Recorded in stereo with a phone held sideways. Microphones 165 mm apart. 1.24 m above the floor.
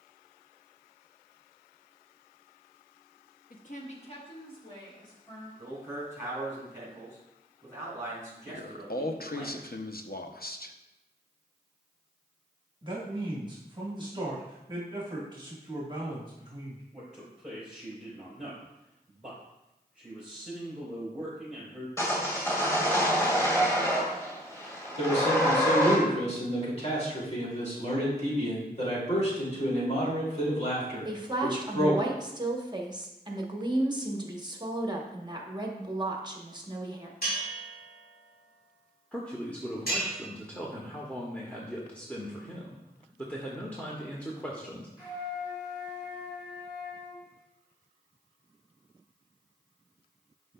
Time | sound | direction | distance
3.5 | a woman speaking | 55° left (ahead or behind) | 0.8 m
5.6 | a man speaking | 15° right (ahead or behind) | 3 m
8.5 | a man speaking | 60° left (ahead or behind) | 0.6 m
12.8 | a man speaking | 25° right (ahead or behind) | 1.3 m
16.9 | a man speaking | centre (ahead or behind) | 3.5 m
22.0 | sawing | 20° left (ahead or behind) | 1.8 m
25.0 | a man speaking | 40° left (ahead or behind) | 2.5 m
31.1 | a woman speaking | 25° right (ahead or behind) | 1.0 m
37.2 | a bell | 65° left (ahead or behind) | 2.5 m
39.1 | a man speaking | 10° left (ahead or behind) | 0.8 m
45.0 | a flute | 25° left (ahead or behind) | 3.5 m